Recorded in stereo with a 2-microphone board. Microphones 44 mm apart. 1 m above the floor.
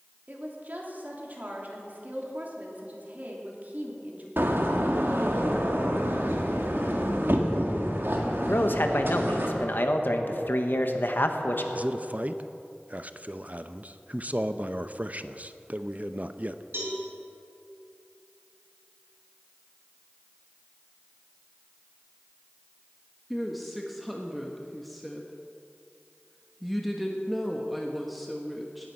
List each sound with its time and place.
0.3 s a woman speaking: 45° right (ahead or behind), 2.5 m
4.4 s a door slam: 65° right (ahead or behind), 1.6 m
8.5 s a man speaking: 55° left (ahead or behind), 1.1 m
11.8 s a man speaking: 40° right (ahead or behind), 0.5 m
16.7 s a cowbell: 70° right (ahead or behind), 3 m
23.3 s a woman speaking: centre (ahead or behind), 1.0 m